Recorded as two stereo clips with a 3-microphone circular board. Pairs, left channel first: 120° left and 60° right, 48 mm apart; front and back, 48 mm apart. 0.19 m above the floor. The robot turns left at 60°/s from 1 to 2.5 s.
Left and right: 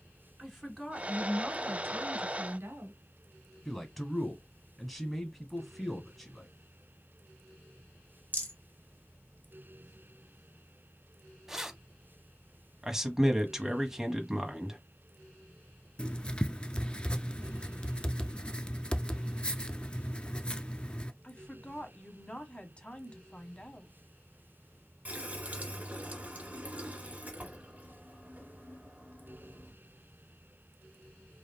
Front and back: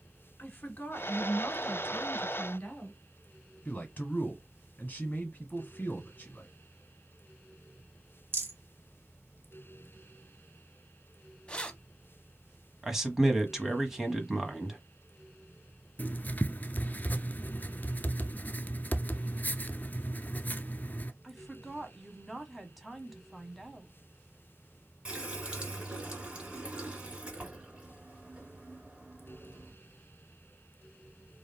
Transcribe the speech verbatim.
I forgot I had not had time to find out. You liked to rule, and she made people feel that she liked. I submit it to every candid mind. I forgot you've not had time to find out.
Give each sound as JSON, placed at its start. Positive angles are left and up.
{"t": 0.4, "sound": "a woman speaking", "azimuth_deg": 25, "distance_m": 1.8}
{"t": 3.6, "sound": "a man speaking", "azimuth_deg": 40, "distance_m": 1.2}
{"t": 8.3, "sound": "a rattle", "azimuth_deg": 160, "distance_m": 2.5}
{"t": 11.5, "sound": "keys jangling", "azimuth_deg": 0, "distance_m": 0.7}
{"t": 12.8, "sound": "a man speaking", "azimuth_deg": -115, "distance_m": 1.0}
{"t": 16.0, "sound": "writing", "azimuth_deg": 50, "distance_m": 0.5}
{"t": 21.2, "sound": "a woman speaking", "azimuth_deg": 90, "distance_m": 1.0}
{"t": 25.1, "sound": "a running tap", "azimuth_deg": -115, "distance_m": 1.9}